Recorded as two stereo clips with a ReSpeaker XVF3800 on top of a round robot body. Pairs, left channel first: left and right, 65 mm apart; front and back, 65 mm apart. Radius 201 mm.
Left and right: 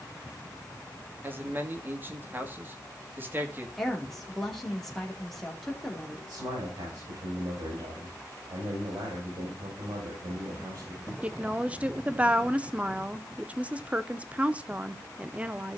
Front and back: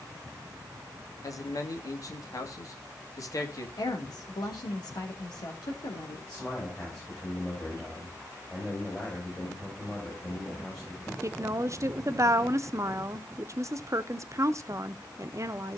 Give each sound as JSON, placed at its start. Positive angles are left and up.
{"t": 1.2, "sound": "a man speaking", "azimuth_deg": -30, "distance_m": 2.5}
{"t": 3.8, "sound": "a woman speaking", "azimuth_deg": 5, "distance_m": 2.5}
{"t": 6.3, "sound": "a man speaking", "azimuth_deg": -75, "distance_m": 8.5}
{"t": 11.2, "sound": "a woman speaking", "azimuth_deg": -155, "distance_m": 1.1}